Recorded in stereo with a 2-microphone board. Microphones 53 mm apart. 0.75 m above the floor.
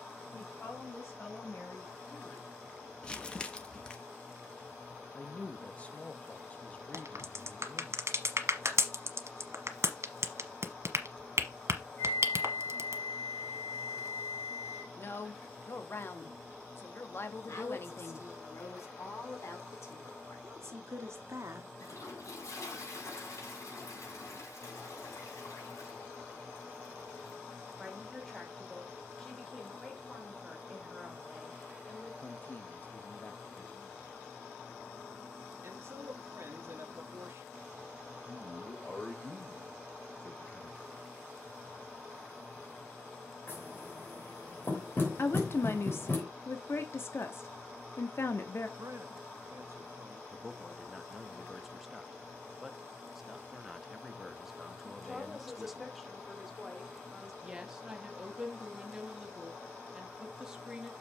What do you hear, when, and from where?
0.3 s a woman speaking: 45° left (ahead or behind), 3 m; by 2.5 s 25° left (ahead or behind), 5 m
3.0 s crumpling: 20° left (ahead or behind), 1.0 m
5.1 s a man speaking: 25° left (ahead or behind), 0.7 m
6.9 s a crack: 60° right (ahead or behind), 1.1 m
12.0 s a flute: 45° left (ahead or behind), 3.5 m
15.0 s a woman speaking: 45° left (ahead or behind), 1.0 m
17.4 s a woman speaking: 65° left (ahead or behind), 2.5 m
20.4 s a woman speaking: 60° right (ahead or behind), 1.3 m
21.8 s a toilet flushing: 70° left (ahead or behind), 4.5 m
27.8 s a woman speaking: 10° left (ahead or behind), 3 m
32.2 s a man speaking: 35° left (ahead or behind), 0.5 m
35.6 s a man speaking: 50° right (ahead or behind), 1.7 m
38.3 s a man speaking: 20° left (ahead or behind), 2.5 m
43.5 s knocking: 40° left (ahead or behind), 3 m
45.2 s a woman speaking: 50° left (ahead or behind), 1.2 m
48.8 s a man speaking: 55° right (ahead or behind), 0.7 m
50.3 s a man speaking: 5° right (ahead or behind), 0.7 m
55.0 s a woman speaking: centre (ahead or behind), 2 m
57.4 s a woman speaking: 10° right (ahead or behind), 1.4 m